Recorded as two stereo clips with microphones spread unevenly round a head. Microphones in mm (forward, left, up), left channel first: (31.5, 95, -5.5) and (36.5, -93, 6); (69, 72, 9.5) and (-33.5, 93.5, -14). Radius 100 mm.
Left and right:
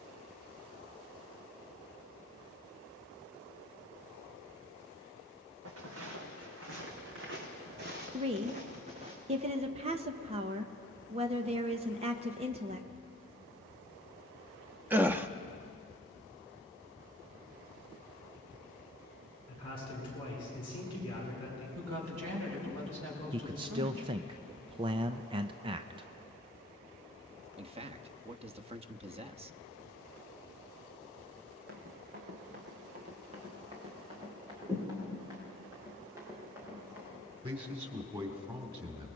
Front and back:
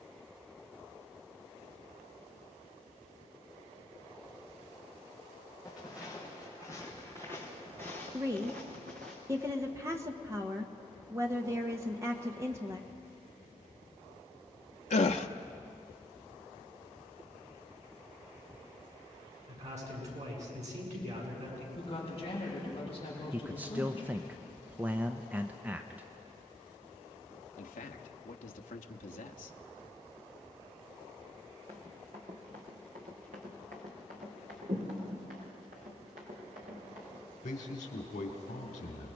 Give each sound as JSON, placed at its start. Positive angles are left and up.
{"t": 5.7, "sound": "footsteps", "azimuth_deg": -100, "distance_m": 3.5}
{"t": 8.1, "sound": "a woman speaking", "azimuth_deg": -145, "distance_m": 1.1}
{"t": 14.9, "sound": "a gasp", "azimuth_deg": -10, "distance_m": 0.8}
{"t": 19.5, "sound": "a man speaking", "azimuth_deg": 160, "distance_m": 8.0}
{"t": 21.8, "sound": "a woman speaking", "azimuth_deg": -75, "distance_m": 6.5}
{"t": 23.3, "sound": "a man speaking", "azimuth_deg": -140, "distance_m": 0.5}
{"t": 27.6, "sound": "a man speaking", "azimuth_deg": -30, "distance_m": 1.2}
{"t": 31.7, "sound": "running footsteps", "azimuth_deg": -130, "distance_m": 3.0}
{"t": 37.4, "sound": "a man speaking", "azimuth_deg": -25, "distance_m": 3.0}